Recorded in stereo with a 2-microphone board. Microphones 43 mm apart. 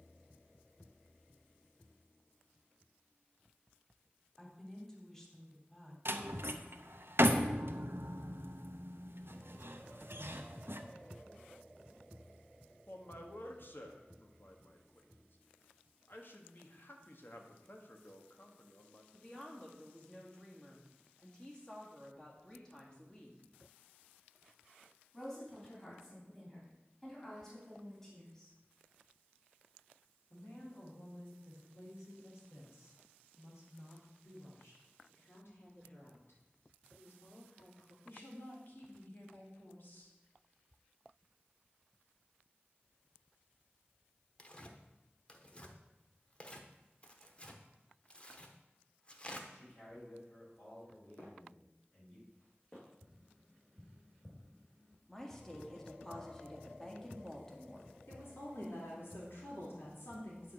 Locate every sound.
4.4 s a woman speaking: 10° left (ahead or behind), 2.5 m
6.0 s a door slam: 70° right (ahead or behind), 0.7 m
12.9 s a man speaking: 55° left (ahead or behind), 1.4 m
19.1 s a woman speaking: 20° left (ahead or behind), 2 m
25.1 s a woman speaking: 15° left (ahead or behind), 3 m
30.3 s a woman speaking: 80° left, 3 m
35.1 s a woman speaking: 75° left (ahead or behind), 3.5 m
38.0 s a woman speaking: 50° left (ahead or behind), 2.5 m
44.4 s tearing paper: 30° left (ahead or behind), 1.0 m
49.5 s a man speaking: 45° left (ahead or behind), 5.5 m
51.2 s footsteps: 50° left (ahead or behind), 2.0 m; by 52.9 s 40° left (ahead or behind), 4 m
53.0 s tapping: 25° left (ahead or behind), 3.5 m
55.1 s a woman speaking: 10° left (ahead or behind), 1.7 m
58.1 s a woman speaking: 70° left (ahead or behind), 3 m